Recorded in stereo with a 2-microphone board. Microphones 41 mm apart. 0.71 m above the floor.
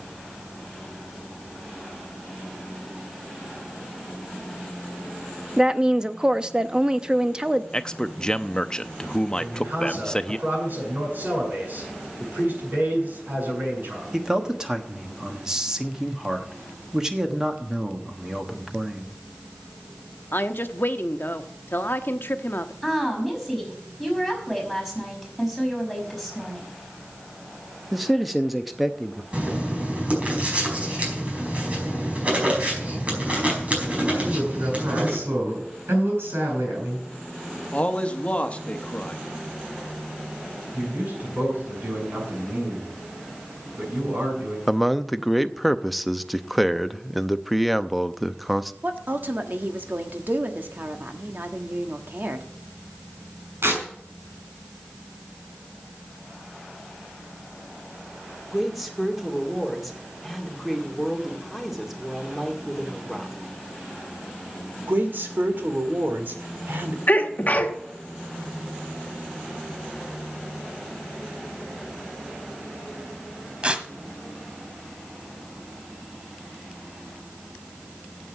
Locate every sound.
5.6 s a woman speaking: 20° right (ahead or behind), 0.6 m
7.7 s a man speaking: 20° left (ahead or behind), 0.6 m
9.4 s a man speaking: 55° right (ahead or behind), 7 m
14.1 s a man speaking: 15° right (ahead or behind), 1.3 m
20.3 s a woman speaking: 60° left (ahead or behind), 1.0 m
22.8 s a woman speaking: 5° right (ahead or behind), 5.5 m
27.9 s a man speaking: 5° right (ahead or behind), 0.6 m
29.3 s writing: 35° right (ahead or behind), 4.5 m
34.2 s a man speaking: 85° right, 6 m
37.7 s a man speaking: 35° left (ahead or behind), 1.2 m
40.7 s a man speaking: 50° right (ahead or behind), 7.5 m
44.7 s a man speaking: centre (ahead or behind), 0.5 m
48.8 s a woman speaking: 55° right (ahead or behind), 1.2 m
53.6 s tearing paper: 80° right, 4.5 m
58.5 s a woman speaking: 5° right (ahead or behind), 2 m
64.9 s a woman speaking: 60° right (ahead or behind), 2 m
67.1 s a sneeze: 45° left (ahead or behind), 1.4 m
73.6 s tearing paper: 30° right (ahead or behind), 1.2 m